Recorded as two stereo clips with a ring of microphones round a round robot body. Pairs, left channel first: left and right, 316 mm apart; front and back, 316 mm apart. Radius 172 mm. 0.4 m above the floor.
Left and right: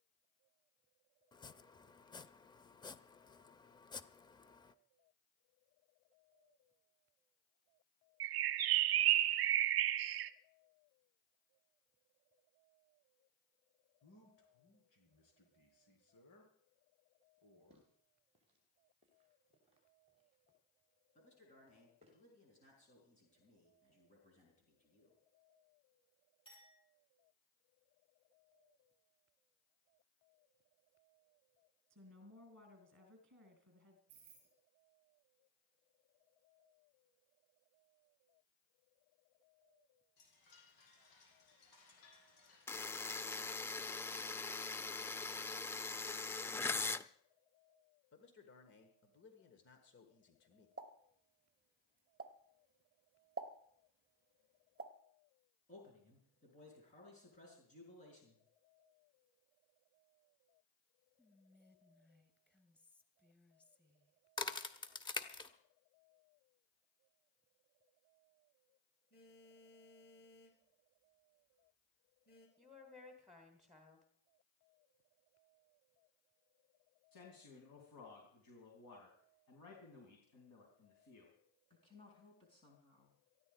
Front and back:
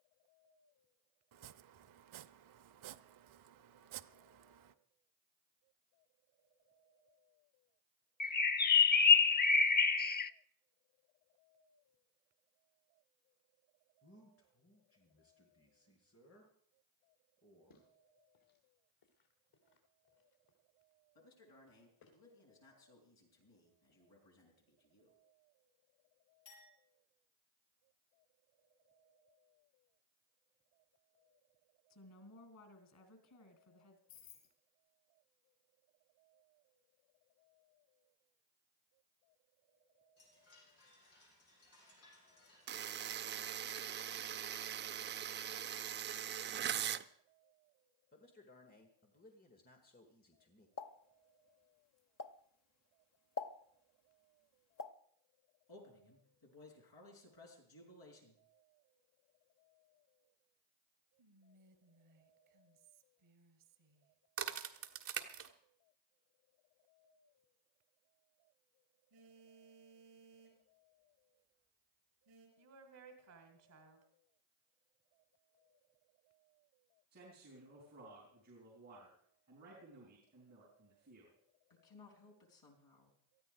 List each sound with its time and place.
1.3 s chopping: 165° left, 0.6 m
8.2 s a bird: 60° right, 0.5 m
14.0 s a man speaking: 50° left, 5 m
17.7 s footsteps: 15° right, 3 m
21.1 s a man speaking: 20° left, 5.5 m
26.4 s a clink: 15° left, 9 m
31.9 s a woman speaking: 35° right, 3.5 m
34.1 s keys jangling: 25° right, 6 m
40.2 s a chime: 50° left, 4.5 m
42.7 s a buzzer: 165° left, 0.6 m
48.1 s a man speaking: 50° left, 1.5 m
50.8 s a pop: 30° right, 0.9 m
55.7 s a man speaking: 20° left, 5 m
61.2 s whispering: 175° left, 2.5 m
64.4 s a crack: 160° left, 1.4 m
69.1 s a phone buzzing: 150° left, 4.5 m
72.6 s a woman speaking: straight behind, 1.8 m
77.1 s a man speaking: 115° left, 4 m
81.7 s a woman speaking: 15° left, 4.5 m